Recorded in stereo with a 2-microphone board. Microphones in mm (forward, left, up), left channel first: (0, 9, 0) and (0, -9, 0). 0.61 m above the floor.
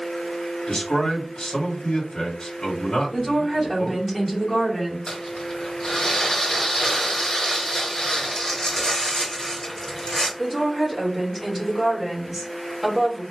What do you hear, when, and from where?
0.7 s a man speaking: 65° left (ahead or behind), 2.0 m
3.1 s a woman speaking: 10° left (ahead or behind), 3 m
5.1 s crumpling: 45° left (ahead or behind), 2 m
10.4 s a woman speaking: 5° left (ahead or behind), 2.5 m